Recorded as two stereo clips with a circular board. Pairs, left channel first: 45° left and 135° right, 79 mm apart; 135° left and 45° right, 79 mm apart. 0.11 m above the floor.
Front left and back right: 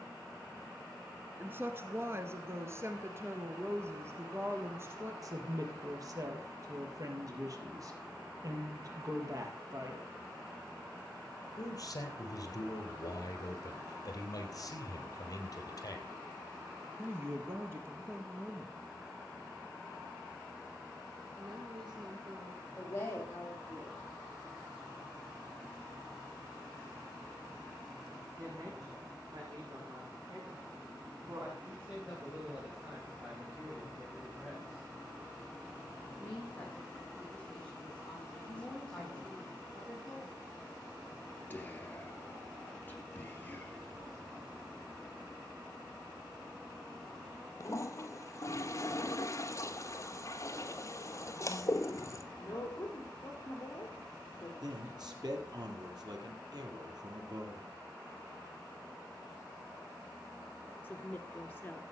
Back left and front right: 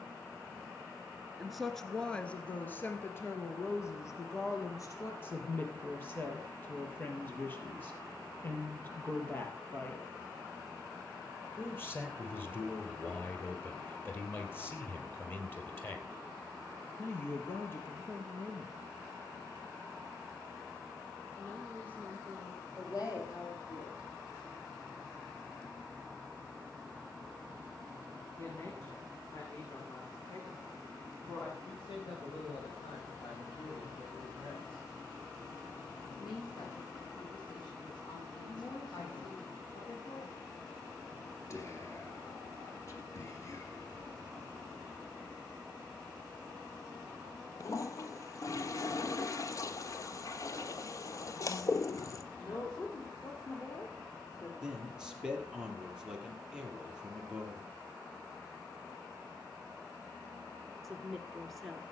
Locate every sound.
1.4 s a woman speaking: 125° right, 1.2 m; by 5.1 s 170° left, 2.5 m
5.2 s a woman speaking: 165° right, 3 m
11.6 s a man speaking: 75° left, 2.5 m
17.0 s a man speaking: straight behind, 2 m
21.3 s a woman speaking: 155° right, 4 m
22.8 s a woman speaking: 105° left, 4 m
28.4 s a woman speaking: 170° right, 6.5 m
31.6 s a man speaking: 120° left, 5 m
36.2 s a woman speaking: 120° left, 5 m
38.5 s a woman speaking: 120° left, 4 m
41.5 s whispering: 105° left, 2.5 m
47.6 s a toilet flushing: 90° left, 0.7 m
52.4 s a woman speaking: 95° left, 4.5 m
54.6 s a man speaking: 125° right, 3 m
60.8 s a woman speaking: 40° left, 1.1 m